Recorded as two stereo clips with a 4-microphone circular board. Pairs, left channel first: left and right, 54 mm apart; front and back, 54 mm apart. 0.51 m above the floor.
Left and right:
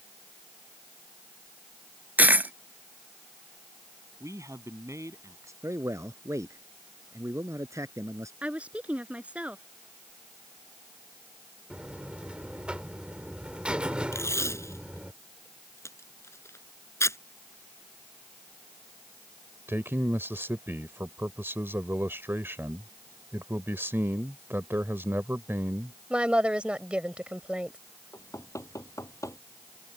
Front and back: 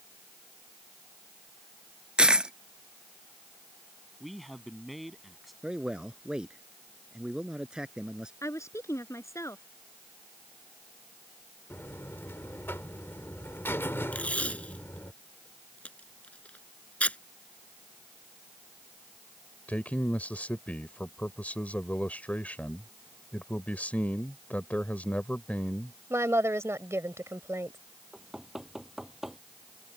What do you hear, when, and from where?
2.2 s a dropped coin: 120° right
4.2 s a man speaking: 90° right
5.6 s a man speaking: 105° right
8.4 s a woman speaking: 25° right
11.7 s a buzzer: 25° right
14.1 s tape being pulled: 65° left
19.7 s a man speaking: 55° right
26.1 s a woman speaking: 155° right
28.1 s knocking: 95° left